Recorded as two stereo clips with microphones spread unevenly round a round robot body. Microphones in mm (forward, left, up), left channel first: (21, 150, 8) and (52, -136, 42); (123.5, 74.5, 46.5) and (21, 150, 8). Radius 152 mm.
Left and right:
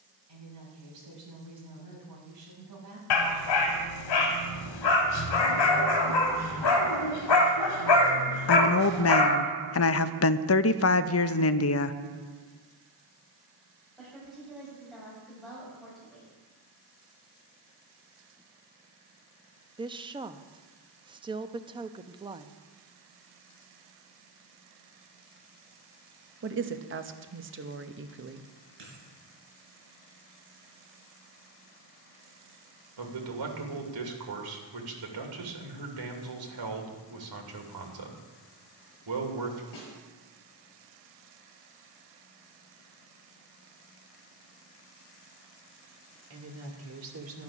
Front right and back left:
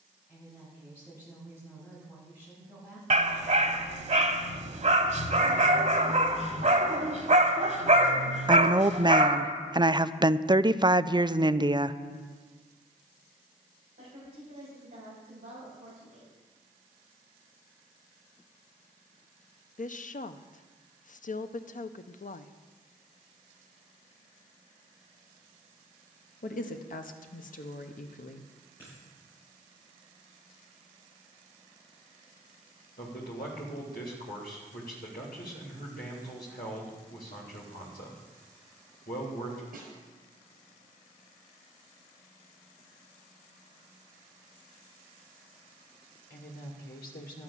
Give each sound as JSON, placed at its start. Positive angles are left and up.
{"t": 0.3, "sound": "a woman speaking", "azimuth_deg": -120, "distance_m": 6.5}
{"t": 3.1, "sound": "a dog barking", "azimuth_deg": 110, "distance_m": 1.5}
{"t": 8.5, "sound": "a woman speaking", "azimuth_deg": 110, "distance_m": 0.5}
{"t": 14.0, "sound": "a woman speaking", "azimuth_deg": -175, "distance_m": 6.0}
{"t": 19.8, "sound": "a woman speaking", "azimuth_deg": -5, "distance_m": 0.8}
{"t": 26.4, "sound": "a woman speaking", "azimuth_deg": -40, "distance_m": 1.2}
{"t": 28.8, "sound": "a dropped coin", "azimuth_deg": -115, "distance_m": 7.0}
{"t": 33.0, "sound": "a man speaking", "azimuth_deg": -85, "distance_m": 2.5}
{"t": 39.7, "sound": "a snare drum", "azimuth_deg": 150, "distance_m": 6.0}
{"t": 46.3, "sound": "a woman speaking", "azimuth_deg": -40, "distance_m": 2.0}